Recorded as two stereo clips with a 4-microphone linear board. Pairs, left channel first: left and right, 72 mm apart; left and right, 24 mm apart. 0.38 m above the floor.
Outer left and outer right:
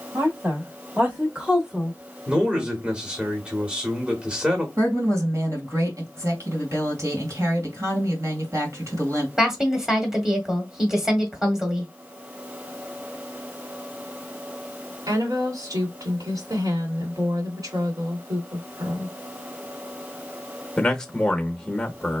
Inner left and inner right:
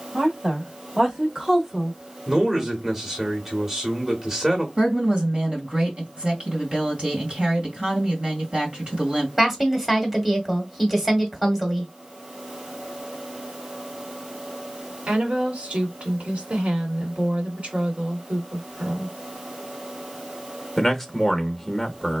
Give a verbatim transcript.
Arthur, Arthur Colville. Nor is it necessary to assume that the settlement... Bergman was a man of great executive ability and carried economy of manufacture to the limit. Grasping the side of the vehicle, he descended clumsily. Annabelle stooped and kissed the hand that bore the betrothal hoop of pearls. The next morning, he met Berg.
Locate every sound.
0.1 s a woman speaking: 35° right (ahead or behind), 1.6 m; by 2.7 s 10° left (ahead or behind), 1.2 m
2.3 s a man speaking: 15° right (ahead or behind), 1.3 m
4.8 s a woman speaking: 50° right (ahead or behind), 2.5 m
9.4 s a woman speaking: 10° right (ahead or behind), 1.2 m
15.1 s a woman speaking: 70° right (ahead or behind), 2.5 m
20.8 s a man speaking: 10° left (ahead or behind), 0.8 m